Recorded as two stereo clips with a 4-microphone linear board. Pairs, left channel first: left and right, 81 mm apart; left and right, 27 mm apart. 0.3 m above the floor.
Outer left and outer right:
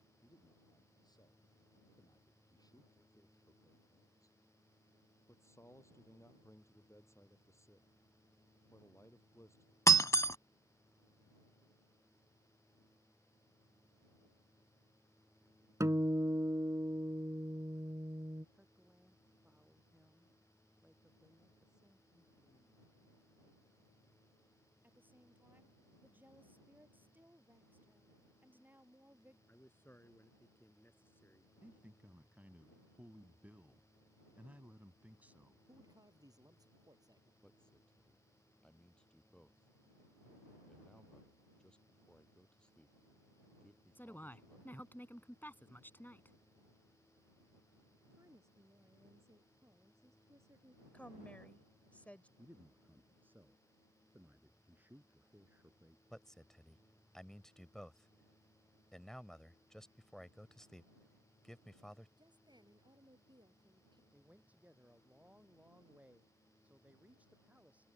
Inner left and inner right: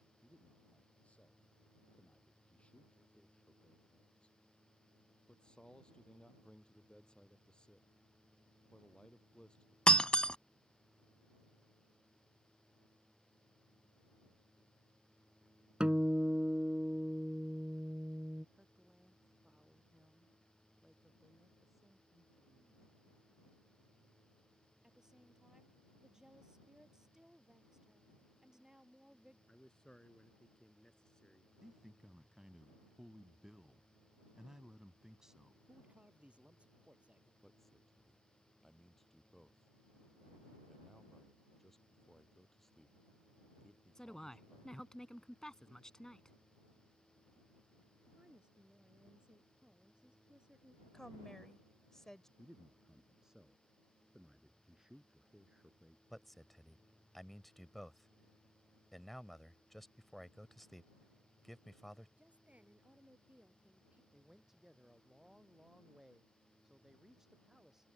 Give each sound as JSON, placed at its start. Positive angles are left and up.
{"t": 0.2, "sound": "a man speaking", "side_deg": 55}
{"t": 5.3, "sound": "a man speaking", "side_deg": 35}
{"t": 9.9, "sound": "breaking glass", "side_deg": 40}
{"t": 15.8, "sound": "a guitar", "side_deg": -40}
{"t": 18.6, "sound": "a woman speaking", "side_deg": -10}
{"t": 24.8, "sound": "a woman speaking", "side_deg": -20}
{"t": 29.5, "sound": "a man speaking", "side_deg": 25}
{"t": 31.6, "sound": "a man speaking", "side_deg": -20}
{"t": 35.7, "sound": "a man speaking", "side_deg": -50}
{"t": 37.4, "sound": "a man speaking", "side_deg": 10}
{"t": 44.0, "sound": "a woman speaking", "side_deg": 25}
{"t": 48.1, "sound": "a woman speaking", "side_deg": -35}
{"t": 50.9, "sound": "a woman speaking", "side_deg": 20}
{"t": 52.4, "sound": "a man speaking", "side_deg": -25}
{"t": 56.1, "sound": "a man speaking", "side_deg": 5}
{"t": 62.2, "sound": "a woman speaking", "side_deg": -65}
{"t": 64.1, "sound": "a man speaking", "side_deg": -15}